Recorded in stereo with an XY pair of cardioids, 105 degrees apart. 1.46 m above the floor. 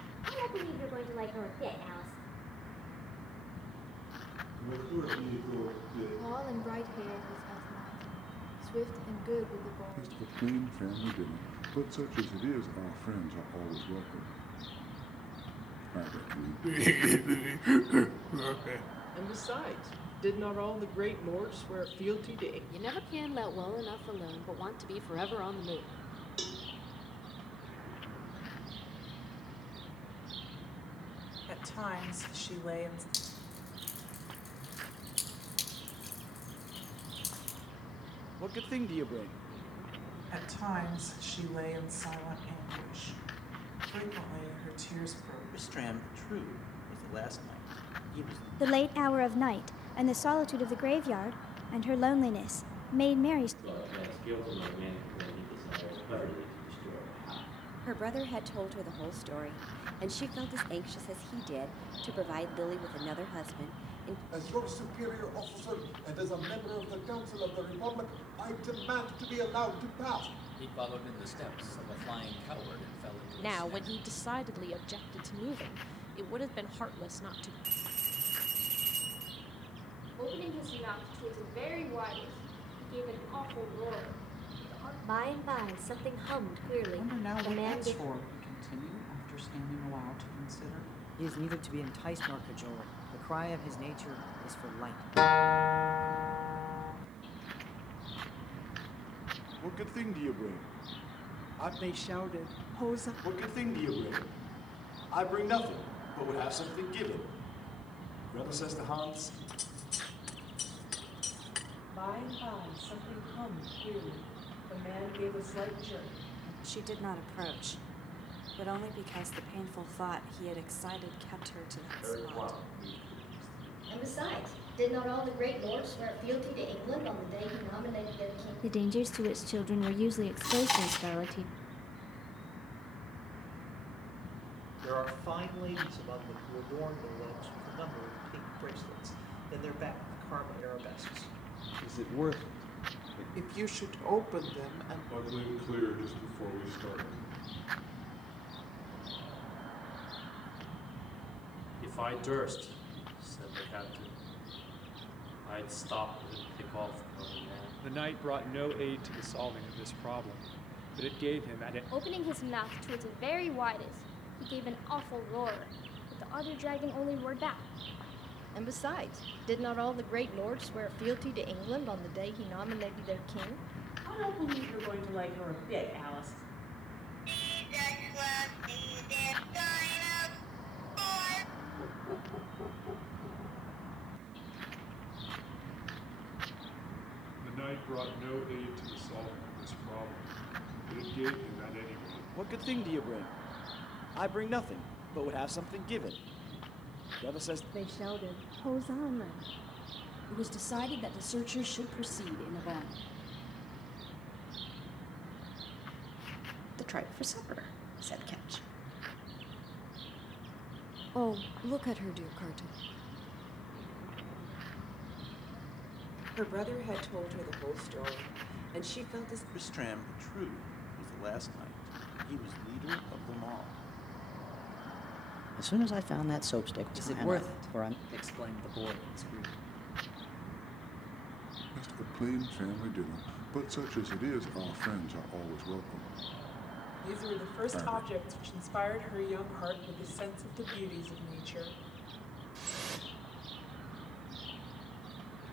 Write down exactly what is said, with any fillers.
I don't believe you're going to like her a bit, Alice. Tall and bright-haired was Altamont, swift and good with the ball. Just a plain family dinner, but such as it is, our friends are always welcome. And besides, did not all the great lords swear fealty to England? You never can let well enough alone, but want to be forever on the move. At times, she lay in... What good thing do you bring? At times, she lay in silent anguish. Frequently, her tears broke. Tristram, true, was the last night. He was the late hour of night, and the solitude of the graveyard, and her loneliness, made Mary's... Her brother had told her the whole story, and she felt as anxious as he did to provide Lily with another husband. As your superior officer and as a member of the Council of the Republic, I demand to be allowed to pass. He followed in the steps of a flying coward and fell into Now, when he decidedly objected to moving, it would have been heartless not to. Opening his mouth to its very widest, he gave an awful roar. By and by, something hummed queerly. I wonder now what that's for. He continued after standing a while to consider. He is neither to be enticed nor cajoled. The cry of his nature is for light. What good thing do you bring? Otnay shouted, Hosa. What good thing do you bring? I bring nothing, but would have something given. Greta says to Hans. By and by, something hummed clearly. The man gave a slight jerk. She did not approach, but only because the painful thought he had excited kept her to that spot. And besides, did not all the great lords swear fealty to England on the day he nominated their king? The dangers to which children were usually exposed in solitude. There are fine ladies among them who adorn their legs with a number of pink bracelets, and their back with carved arabesques. Is it worth it? If you should open them and... Ugly and clear just before we start. If I durst, said the captain, I'd stop and pick off the man. The knight brought no aid to the solving of this problem, but it gave him at it. Opening his mouth to its very widest, he gave an awful roar, but the other dragon only roared back. And besides, did not all the great lords swear fealty to England on the day he nominated their king? I don't believe you're going to like her a bit, Alice. The knight brought no aid to the solving of this problem, but it gave him at any rate. What good thing do you bring? I bring nothing, but would have something given. Greta says they shouted, Hosanna. It was decided that the searchers should proceed in a band. The tripe for supper, said Ketch. Oh, look at her, dear Carton. Her brother had told her the whole story, and she felt as Tristram, true, was the last night. He was leader of them all. As soon as I found that soap stick, is it worth it? For I'm exclaimed the boy in scream. Just a plain family dinner, but such as it is, our friends are always welcome. These were the first Sorry. objects which inspired her young heart with a sense of the beauties of nature.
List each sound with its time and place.
0.3 s a woman speaking: 25° right, 2.0 m
4.6 s a man speaking: 60° right, 8 m
6.2 s a woman speaking: 5° left, 2 m
10.0 s a man speaking: 50° right, 0.9 m
16.6 s laughter: 10° right, 0.9 m
19.1 s a woman speaking: 15° right, 1.5 m
22.7 s a woman speaking: 35° left, 1.1 m
26.4 s a cowbell: 25° right, 2 m
31.5 s a woman speaking: 25° left, 2.5 m
33.1 s dripping: 35° left, 6.5 m
38.4 s a man speaking: 25° right, 0.6 m
40.3 s a woman speaking: 55° right, 4.5 m
45.5 s a man speaking: 60° left, 2.0 m
48.6 s a woman speaking: 55° left, 0.5 m
53.6 s a man speaking: 60° right, 10 m
57.9 s a woman speaking: 25° right, 0.7 m
64.3 s a man speaking: 55° right, 3 m
70.6 s a man speaking: 25° left, 3.5 m
73.4 s a woman speaking: 5° left, 0.6 m
77.6 s a bell: 50° right, 2 m
80.2 s a woman speaking: 30° right, 3 m
85.0 s a woman speaking: 70° right, 1.6 m
86.9 s a woman speaking: 25° left, 3 m
91.2 s a man speaking: 5° left, 0.7 m
95.2 s a guitar: 65° left, 1.8 m
99.6 s a man speaking: 20° right, 1.3 m
101.8 s a woman speaking: straight ahead, 0.8 m
103.2 s a man speaking: 60° left, 3 m
109.5 s scissors: 45° left, 1.8 m
111.9 s a woman speaking: 25° left, 3.5 m
116.6 s a woman speaking: 50° right, 1.1 m
122.0 s a man speaking: 60° right, 4 m
123.9 s a woman speaking: 55° right, 9 m
128.6 s a woman speaking: 35° left, 0.7 m
130.4 s chewing: 10° left, 3.5 m
134.8 s a man speaking: 60° right, 3.5 m
141.8 s a man speaking: 45° left, 0.8 m
143.4 s a woman speaking: 45° right, 1.8 m
145.1 s a man speaking: 20° right, 8.5 m
151.8 s a man speaking: 20° left, 4 m
157.8 s a man speaking: 30° right, 0.7 m
161.9 s a woman speaking: 60° left, 0.9 m
168.6 s a woman speaking: 40° right, 0.7 m
174.1 s a woman speaking: 15° right, 3.5 m
177.3 s singing: 70° right, 0.6 m
181.5 s laughter: 35° left, 1.6 m
187.4 s a man speaking: 10° right, 3.5 m
192.4 s a man speaking: 20° left, 0.6 m
197.7 s a woman speaking: 25° right, 0.8 m
200.3 s a woman speaking: 20° left, 1.8 m
206.8 s a woman speaking: 60° right, 1.1 m
211.2 s a woman speaking: straight ahead, 0.5 m
216.4 s a woman speaking: 5° right, 2.0 m
219.5 s a man speaking: 45° left, 1.1 m
225.6 s a man speaking: 25° left, 0.6 m
226.9 s a man speaking: 10° left, 1.2 m
231.8 s a man speaking: 30° right, 1.1 m
237.0 s a woman speaking: 30° left, 3 m
242.6 s dripping: 45° right, 1.5 m